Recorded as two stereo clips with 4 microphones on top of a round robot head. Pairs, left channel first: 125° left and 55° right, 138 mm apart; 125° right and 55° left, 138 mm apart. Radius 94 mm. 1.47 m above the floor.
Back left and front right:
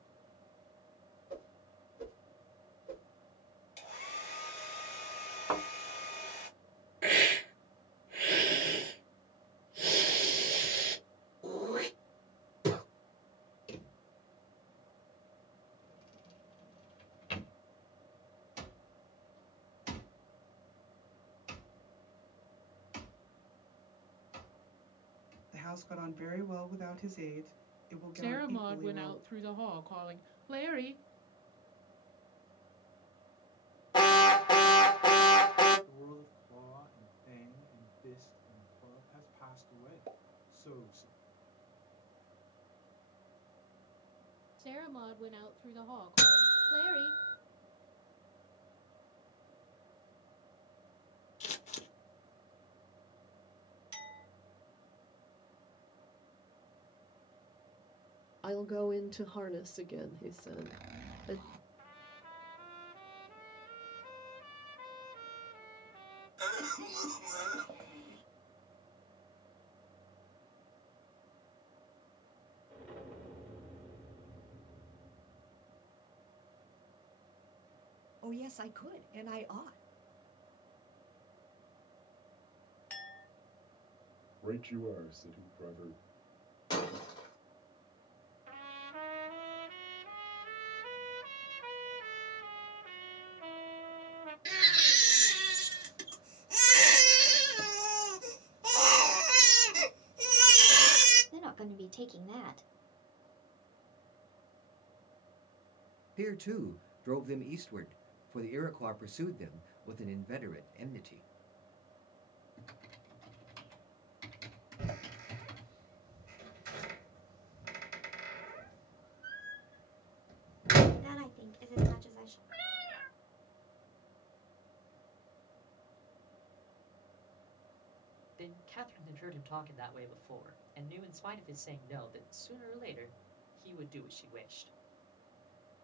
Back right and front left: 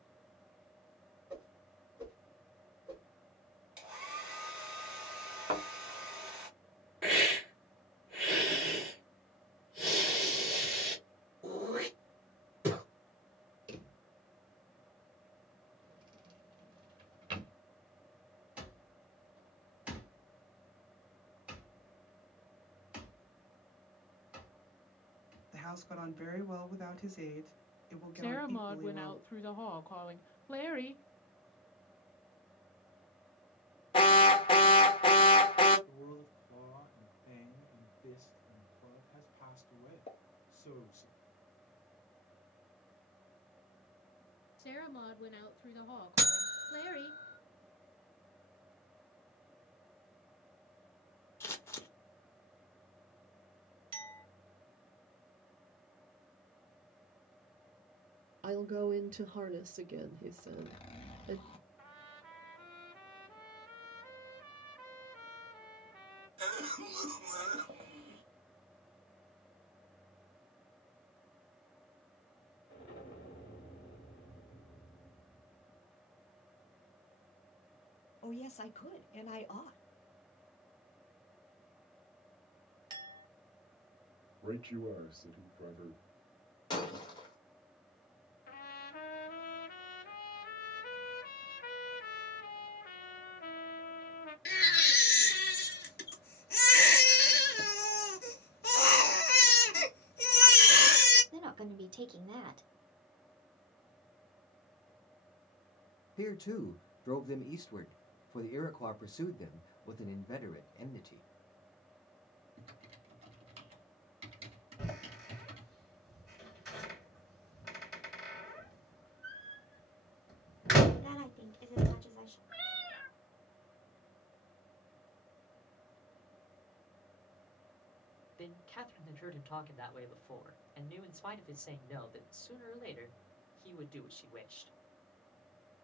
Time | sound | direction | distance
1.3 | a whoosh | 25° right | 1.9 m
3.8 | a hair dryer | 140° left | 1.2 m
5.5 | a thud | 10° left | 1.8 m
7.0 | a hiss | 30° right | 1.8 m
11.4 | throat clearing | 10° right | 1.3 m
13.7 | a drawer | 95° left | 0.6 m
18.6 | an alarm clock | 25° right | 1.2 m
25.5 | a woman speaking | 30° right | 2 m
28.1 | a woman speaking | 45° right | 0.6 m
33.9 | an alarm | 175° right | 0.7 m
35.9 | a man speaking | 160° right | 1.0 m
40.1 | a pop | 70° right | 0.6 m
44.6 | a woman speaking | 115° right | 0.5 m
46.2 | a buzzer | 120° left | 0.8 m
51.4 | scissors | 165° left | 0.6 m
53.9 | a clink | straight ahead | 1.4 m
58.4 | a woman speaking | 30° left | 0.5 m
60.4 | a zipper | 70° right | 0.7 m
61.8 | a trumpet | 20° right | 1.4 m
66.4 | a cough | 5° left | 1.4 m
72.7 | an explosion | 145° right | 1.6 m
78.2 | a woman speaking | 80° right | 0.7 m
82.9 | a clink | 60° left | 0.6 m
84.4 | a man speaking | straight ahead | 1.4 m
86.7 | breaking glass | straight behind | 1.1 m
88.5 | a trumpet | 100° right | 0.8 m
94.5 | a baby crying | 115° right | 0.9 m
101.3 | a woman speaking | straight ahead | 0.8 m
106.2 | a man speaking | 65° right | 0.5 m
112.6 | typing on a keyboard | 10° left | 1.5 m
114.8 | a door slam | 35° right | 1.9 m
121.0 | a woman speaking | 65° right | 1.1 m
122.5 | a cat meowing | 35° right | 2.5 m
128.4 | a man speaking | 40° right | 1.4 m